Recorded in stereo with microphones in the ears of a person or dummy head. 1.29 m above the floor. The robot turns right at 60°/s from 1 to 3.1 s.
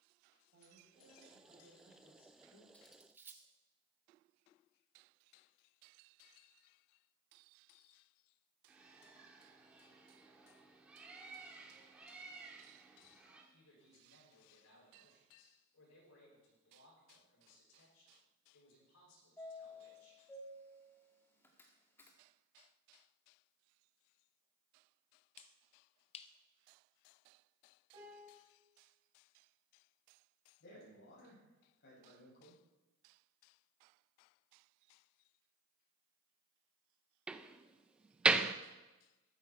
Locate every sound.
0.5 s a woman speaking: 55° right, 7.5 m; by 2.6 s 40° left, 7.5 m
2.7 s cutlery clinking: 5° left (ahead or behind), 0.7 m; by 3.4 s 10° right (ahead or behind), 0.7 m
8.7 s a bird: 5° right (ahead or behind), 2.0 m
13.5 s a man speaking: 80° left, 7 m
19.4 s a chime: 15° left (ahead or behind), 2 m
25.4 s a finger snap: 35° left (ahead or behind), 0.8 m
27.9 s a piano: 25° right (ahead or behind), 8 m
30.6 s a man speaking: 65° left (ahead or behind), 7 m
37.3 s a door slam: 5° right (ahead or behind), 0.7 m